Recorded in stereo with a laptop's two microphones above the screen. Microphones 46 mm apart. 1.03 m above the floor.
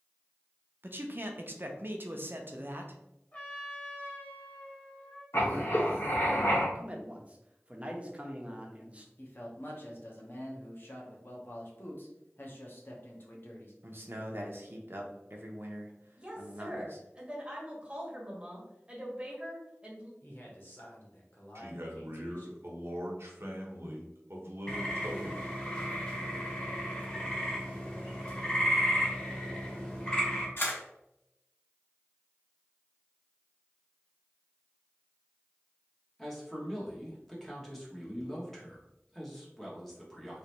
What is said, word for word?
But you can't expect me to assent to that. Come at once, for night is coming on, and he felt much as does a man who, shod with well-polished boots, has just stepped into a dirty From snow that is heaped up every winter Yes, on the sir. mountains. And then I will call her mamma and obey her and l- He had decided that She colliding had cages reared a large family of little toads. As for Milly, the Countess really loved her, as well as the preoccupation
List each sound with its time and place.
0.8 s a man speaking: 50° right (ahead or behind), 0.6 m
3.3 s a trumpet: 40° left (ahead or behind), 1.0 m
5.3 s writing: 70° left (ahead or behind), 1.4 m
6.8 s a man speaking: 25° right (ahead or behind), 0.9 m
9.2 s a man speaking: 50° left (ahead or behind), 0.9 m
13.8 s a man speaking: 55° right (ahead or behind), 0.5 m
16.2 s a woman speaking: 25° right (ahead or behind), 1.3 m
20.2 s a man speaking: 45° left (ahead or behind), 1.0 m
21.6 s a man speaking: 65° right (ahead or behind), 0.9 m
24.7 s a bird: 20° left (ahead or behind), 0.8 m
30.6 s a camera shutter: 50° left (ahead or behind), 1.9 m
36.2 s a man speaking: 5° left (ahead or behind), 1.4 m